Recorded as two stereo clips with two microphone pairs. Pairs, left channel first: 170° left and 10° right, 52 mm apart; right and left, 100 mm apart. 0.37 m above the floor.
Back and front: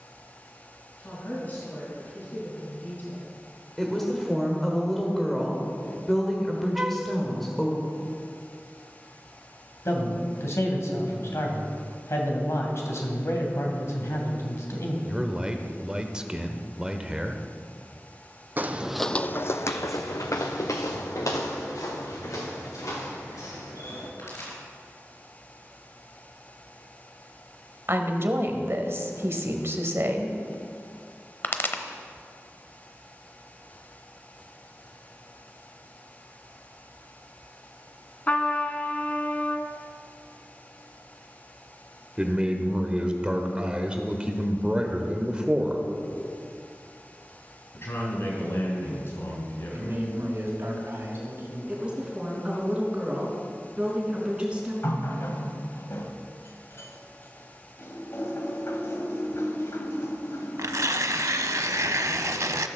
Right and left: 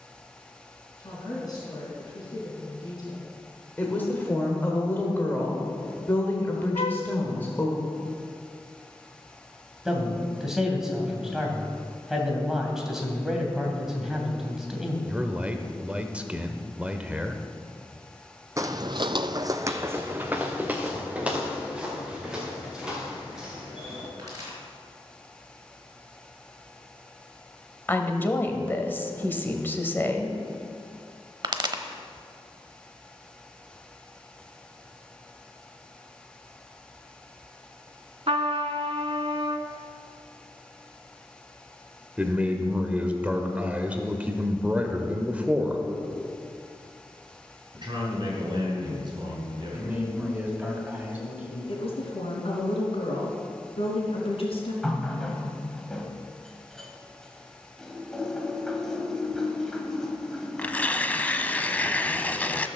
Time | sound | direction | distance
1.0 | a woman speaking | 135° right | 3.5 m
3.8 | a woman speaking | 110° right | 1.5 m
6.8 | a flute | 80° right | 0.6 m
9.8 | a man speaking | 175° left | 2.5 m
15.1 | a man speaking | 35° left | 0.8 m
18.6 | footsteps | 40° left | 0.7 m
24.2 | a pop | 145° left | 4.5 m
27.9 | a woman speaking | 25° right | 1.3 m
31.4 | a pop | 125° left | 0.8 m
38.3 | a trumpet | 110° left | 0.7 m
42.2 | a man speaking | 35° left | 1.1 m
47.7 | a man speaking | 135° left | 4.5 m
49.7 | a man speaking | 20° left | 3 m
51.7 | a woman speaking | 80° right | 3.5 m
54.8 | a running tap | 170° right | 1.4 m
60.6 | tearing paper | 15° right | 0.5 m